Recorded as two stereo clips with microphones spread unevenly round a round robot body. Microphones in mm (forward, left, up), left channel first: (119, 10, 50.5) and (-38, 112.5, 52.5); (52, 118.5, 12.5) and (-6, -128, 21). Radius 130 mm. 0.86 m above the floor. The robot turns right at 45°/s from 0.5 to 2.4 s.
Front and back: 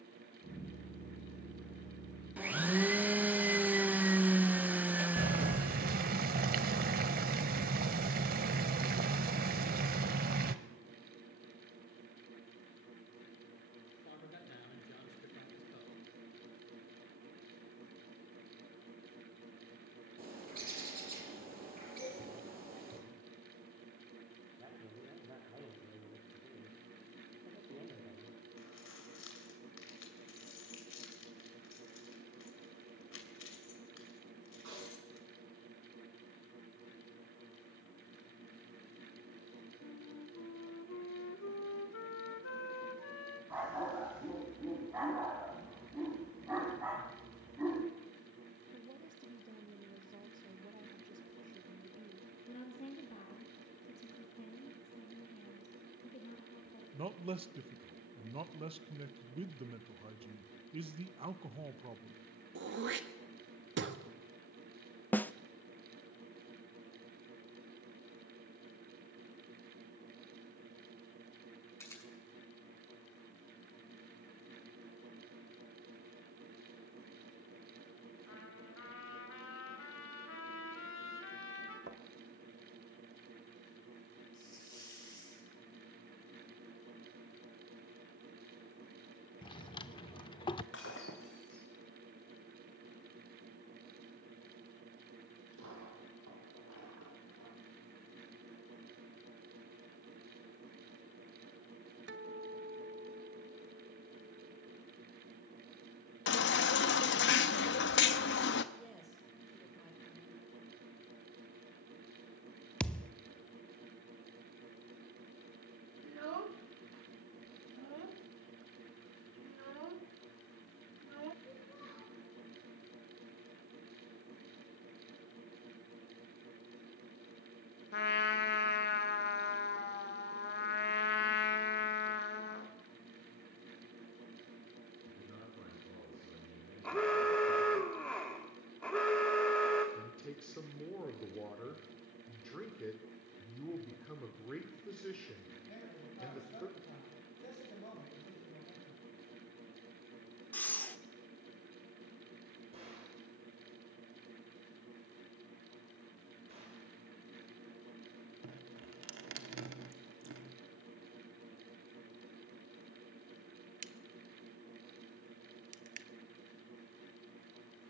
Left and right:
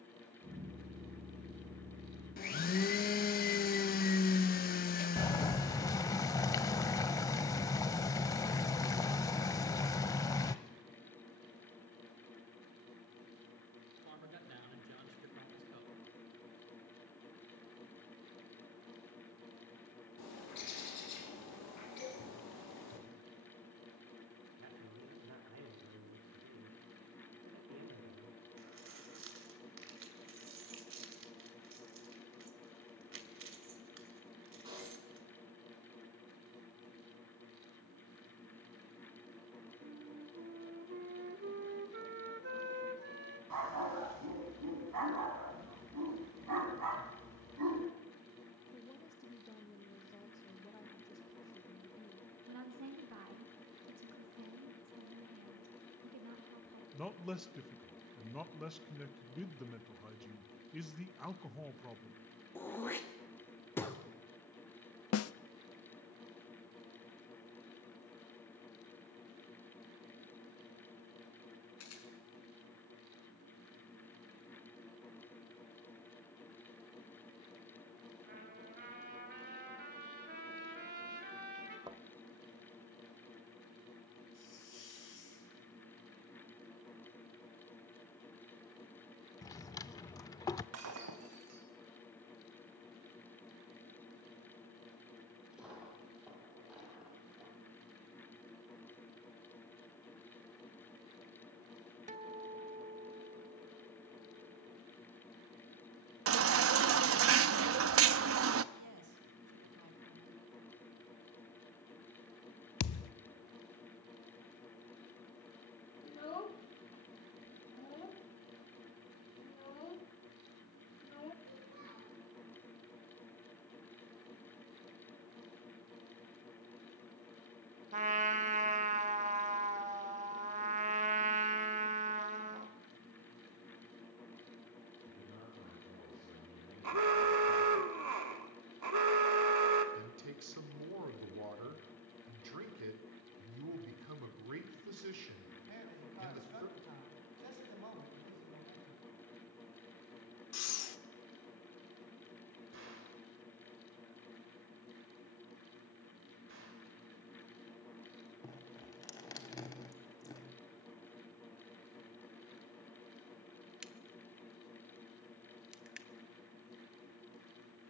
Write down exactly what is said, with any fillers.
Not less difficult and not less connected with the mental hygiene is the alcohol problem. Yes, she replied firmly. No, no, no, no. Do not find fault, son. You may just then take some more of the water and drink it, and you will become a great physician. Apparently, the car is starting, Tom. Just at the moment, it isn't working.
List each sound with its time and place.
2.4 s a blender: 70° left, 0.9 m
5.2 s boiling: 150° left, 0.8 m
13.9 s a man speaking: 75° right, 3 m
20.2 s a bird: 105° left, 7.5 m
22.0 s a cowbell: 40° left, 7 m
24.6 s a man speaking: 140° right, 2 m
28.6 s keys jangling: 60° right, 2.5 m
34.6 s a snare drum: straight behind, 9.5 m
39.8 s a flute: 55° right, 1.5 m
43.5 s a dog barking: 130° right, 3.5 m
48.7 s a woman speaking: 145° left, 1.1 m
52.5 s a woman speaking: 90° right, 2.0 m
56.9 s a man speaking: 165° left, 1.0 m
62.5 s throat clearing: 155° left, 1.6 m
65.1 s a snare drum: 50° left, 0.6 m
71.8 s a camera shutter: 40° left, 6 m
78.3 s a trumpet: 50° right, 4.5 m
81.9 s a thud: 175° right, 0.8 m
84.3 s a hiss: 35° left, 6.5 m
89.4 s a drawer: 10° left, 0.5 m
90.7 s breaking glass: 80° right, 3 m
95.5 s a dropped coin: 170° left, 5.5 m
102.1 s a guitar: 165° right, 0.9 m
106.3 s a baby crying: 65° right, 0.8 m
108.7 s a woman speaking: 125° right, 3.5 m
112.8 s a thud: 50° left, 0.6 m
116.0 s a child speaking: 150° left, 0.9 m
121.4 s a child speaking: 110° right, 4.5 m
127.9 s a trumpet: 45° right, 1.5 m
135.1 s a man speaking: 140° left, 10 m
136.8 s an alarm: 120° right, 1.9 m
139.9 s a man speaking: 120° right, 2.0 m
145.7 s a man speaking: 95° right, 4.5 m
150.5 s breathing: 50° left, 1.1 m
152.7 s a gunshot: 150° right, 4 m
158.4 s dripping: 155° left, 1.5 m
163.8 s a crack: 170° left, 0.9 m